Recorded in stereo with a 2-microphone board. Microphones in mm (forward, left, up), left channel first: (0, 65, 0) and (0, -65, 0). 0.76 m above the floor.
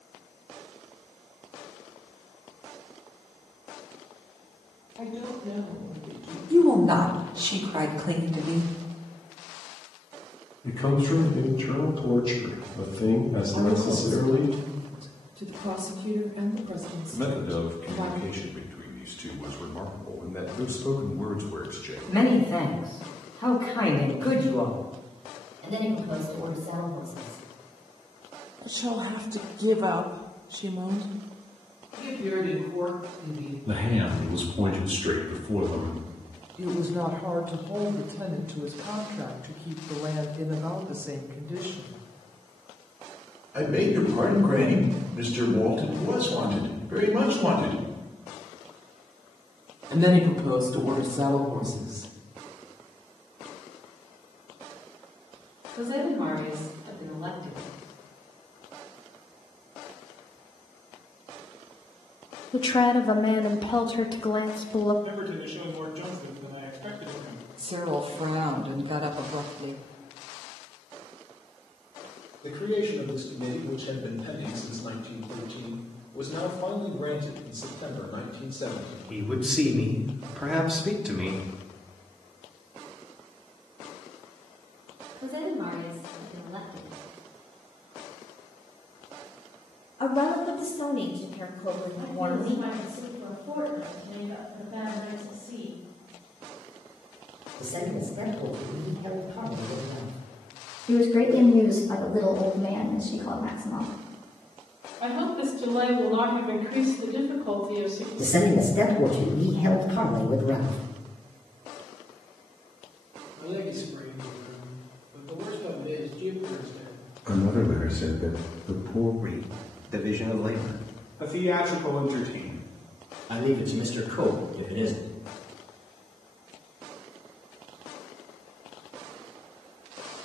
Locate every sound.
5.0 s a woman speaking: 15° right (ahead or behind), 3 m
6.5 s a woman speaking: 35° right (ahead or behind), 1.1 m
10.6 s a man speaking: 35° left (ahead or behind), 1.5 m
13.5 s a woman speaking: 55° right (ahead or behind), 1.3 m
17.1 s a man speaking: 20° left (ahead or behind), 1.0 m
22.1 s a man speaking: 35° left (ahead or behind), 1.5 m
25.6 s a woman speaking: 55° right (ahead or behind), 3 m
28.6 s a woman speaking: 30° right (ahead or behind), 0.6 m
32.0 s a man speaking: 20° right (ahead or behind), 2 m
33.6 s a man speaking: 50° right (ahead or behind), 1.8 m
36.6 s a woman speaking: 15° right (ahead or behind), 0.7 m
43.5 s a man speaking: 15° right (ahead or behind), 2.5 m
49.9 s a woman speaking: 30° right (ahead or behind), 1.3 m
55.7 s a woman speaking: 35° right (ahead or behind), 2 m
62.5 s a woman speaking: 40° left (ahead or behind), 0.6 m
65.0 s a man speaking: 55° right (ahead or behind), 1.4 m
67.6 s a woman speaking: 45° right (ahead or behind), 0.7 m
72.4 s a man speaking: 40° left (ahead or behind), 2.5 m
79.1 s a man speaking: 5° right (ahead or behind), 1.2 m
85.2 s a woman speaking: 40° right (ahead or behind), 1.0 m
90.0 s a woman speaking: 50° left (ahead or behind), 0.9 m
92.0 s a woman speaking: 45° right (ahead or behind), 2.5 m
97.6 s a man speaking: 55° right (ahead or behind), 3 m
100.9 s a woman speaking: 30° left (ahead or behind), 1.6 m
105.0 s a woman speaking: 50° right (ahead or behind), 2.5 m
108.2 s a man speaking: 70° left (ahead or behind), 1.3 m
113.4 s a man speaking: 35° right (ahead or behind), 2.5 m
117.3 s a man speaking: 15° left (ahead or behind), 1.3 m
119.2 s a man speaking: 20° right (ahead or behind), 0.9 m
121.2 s a man speaking: 30° left (ahead or behind), 1.7 m
123.3 s a man speaking: 55° right (ahead or behind), 1.8 m